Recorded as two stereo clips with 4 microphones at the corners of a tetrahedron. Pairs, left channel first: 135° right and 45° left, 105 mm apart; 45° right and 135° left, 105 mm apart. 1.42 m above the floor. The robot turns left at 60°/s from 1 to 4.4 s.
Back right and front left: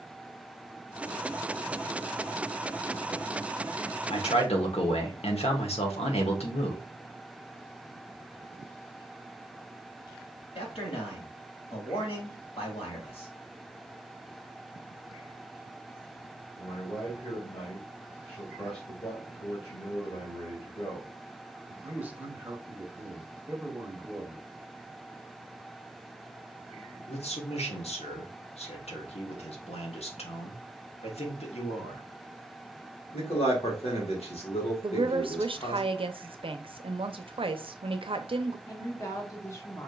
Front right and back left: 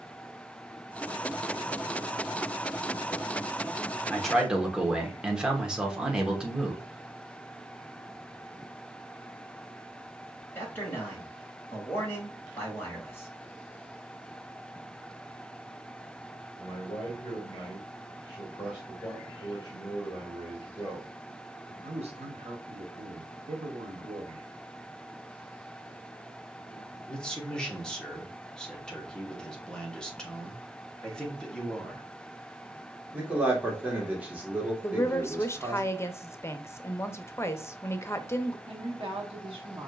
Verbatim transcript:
I tried to look away and found myself unable to move. Chapter nine. A Warning by Wireless. When I arrive here at night, she'll press the button to let you know that I'm ready to go. I was unhappy before, never mind glow. With submission, sir, said Turkey with his blandest tone, I think that you are. Nikolai Parfenovich's little figure. The river swished high against its banks, and once or twice, when he caught dim... Henry bowed to this remark.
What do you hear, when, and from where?
4.1 s a man speaking: 125° right, 0.9 m; by 6.8 s 145° right, 0.9 m
10.6 s a man speaking: 115° right, 2.0 m
16.6 s a man speaking: 95° right, 2 m
21.8 s a man speaking: 120° left, 0.9 m
27.1 s a man speaking: 130° right, 1.0 m
33.1 s a man speaking: 150° right, 1.3 m
34.8 s a woman speaking: 20° left, 0.5 m
38.7 s a woman speaking: 165° left, 1.2 m